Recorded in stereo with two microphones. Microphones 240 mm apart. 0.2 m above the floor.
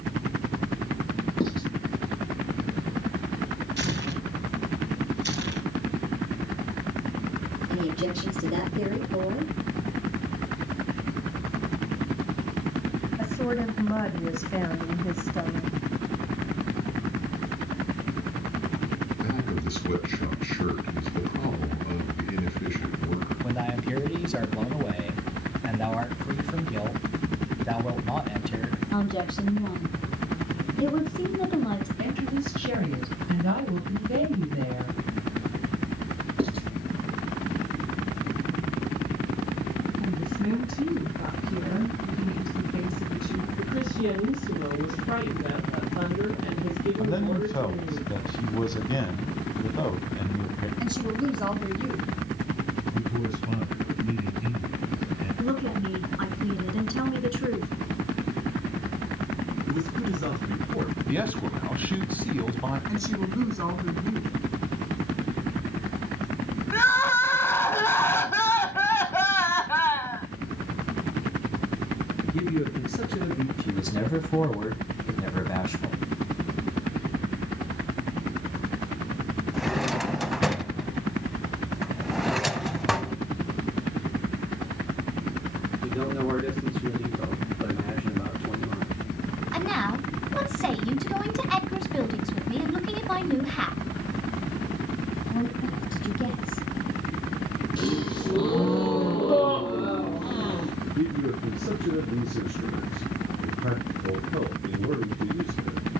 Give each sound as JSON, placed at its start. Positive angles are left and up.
{"t": 1.4, "sound": "writing", "side_deg": 20, "distance_m": 3.0}
{"t": 3.8, "sound": "tearing paper", "side_deg": -45, "distance_m": 1.4}
{"t": 7.7, "sound": "a woman speaking", "side_deg": -65, "distance_m": 6.0}
{"t": 13.2, "sound": "a woman speaking", "side_deg": 10, "distance_m": 1.3}
{"t": 19.2, "sound": "a man speaking", "side_deg": 45, "distance_m": 2.0}
{"t": 23.4, "sound": "a man speaking", "side_deg": -5, "distance_m": 1.2}
{"t": 28.9, "sound": "a woman speaking", "side_deg": 20, "distance_m": 2.5}
{"t": 32.0, "sound": "a woman speaking", "side_deg": -70, "distance_m": 7.5}
{"t": 36.4, "sound": "writing", "side_deg": -25, "distance_m": 1.2}
{"t": 40.0, "sound": "a woman speaking", "side_deg": -40, "distance_m": 1.8}
{"t": 43.6, "sound": "a woman speaking", "side_deg": -75, "distance_m": 4.5}
{"t": 47.0, "sound": "a man speaking", "side_deg": 15, "distance_m": 1.1}
{"t": 50.8, "sound": "a woman speaking", "side_deg": -20, "distance_m": 2.0}
{"t": 52.9, "sound": "a man speaking", "side_deg": -40, "distance_m": 5.0}
{"t": 55.4, "sound": "a woman speaking", "side_deg": -60, "distance_m": 2.0}
{"t": 59.7, "sound": "a man speaking", "side_deg": -50, "distance_m": 2.5}
{"t": 61.1, "sound": "a man speaking", "side_deg": -5, "distance_m": 1.0}
{"t": 62.9, "sound": "a woman speaking", "side_deg": -15, "distance_m": 2.5}
{"t": 66.7, "sound": "crying", "side_deg": 10, "distance_m": 1.1}
{"t": 72.2, "sound": "a man speaking", "side_deg": 45, "distance_m": 1.5}
{"t": 73.6, "sound": "a man speaking", "side_deg": 15, "distance_m": 1.1}
{"t": 79.5, "sound": "a drawer", "side_deg": 0, "distance_m": 0.8}
{"t": 85.8, "sound": "a man speaking", "side_deg": -5, "distance_m": 3.5}
{"t": 89.5, "sound": "a woman speaking", "side_deg": 0, "distance_m": 1.5}
{"t": 95.3, "sound": "a woman speaking", "side_deg": 35, "distance_m": 1.7}
{"t": 97.8, "sound": "a gasp", "side_deg": 20, "distance_m": 2.5}
{"t": 100.8, "sound": "a man speaking", "side_deg": -70, "distance_m": 3.0}